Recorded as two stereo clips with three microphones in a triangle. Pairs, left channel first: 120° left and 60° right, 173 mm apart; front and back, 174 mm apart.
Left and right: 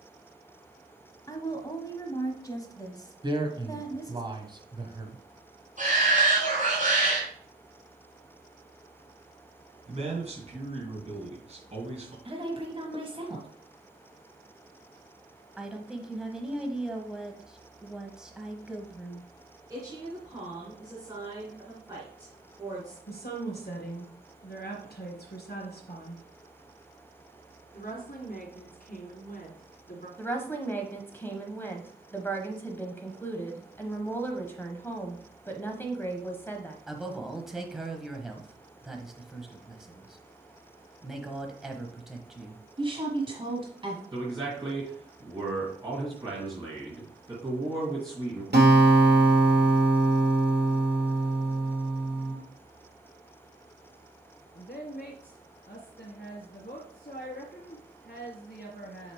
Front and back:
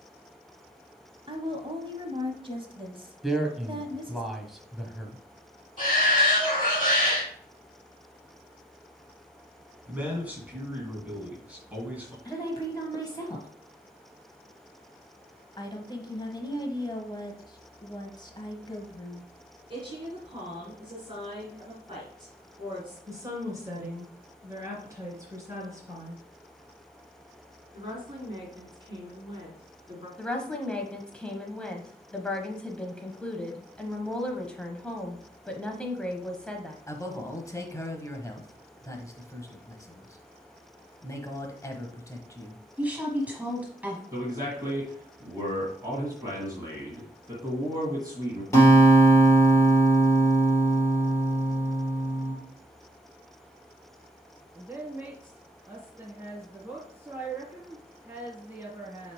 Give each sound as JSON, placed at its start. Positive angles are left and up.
{"t": 1.3, "sound": "a woman speaking", "azimuth_deg": 165, "distance_m": 1.0}
{"t": 3.2, "sound": "a man speaking", "azimuth_deg": -90, "distance_m": 1.3}
{"t": 5.8, "sound": "a shout", "azimuth_deg": -50, "distance_m": 2.5}
{"t": 9.9, "sound": "a man speaking", "azimuth_deg": -100, "distance_m": 2.5}
{"t": 12.2, "sound": "a woman speaking", "azimuth_deg": -45, "distance_m": 1.3}
{"t": 15.6, "sound": "a woman speaking", "azimuth_deg": 20, "distance_m": 1.1}
{"t": 19.7, "sound": "a woman speaking", "azimuth_deg": -125, "distance_m": 2.5}
{"t": 23.1, "sound": "a woman speaking", "azimuth_deg": 110, "distance_m": 2.5}
{"t": 27.7, "sound": "a woman speaking", "azimuth_deg": 125, "distance_m": 2.5}
{"t": 30.2, "sound": "a woman speaking", "azimuth_deg": 70, "distance_m": 1.0}
{"t": 36.9, "sound": "a man speaking", "azimuth_deg": 25, "distance_m": 1.1}
{"t": 42.8, "sound": "a woman speaking", "azimuth_deg": -105, "distance_m": 1.2}
{"t": 44.1, "sound": "a man speaking", "azimuth_deg": -120, "distance_m": 2.0}
{"t": 48.5, "sound": "a guitar", "azimuth_deg": -75, "distance_m": 4.0}
{"t": 54.5, "sound": "a woman speaking", "azimuth_deg": 105, "distance_m": 1.9}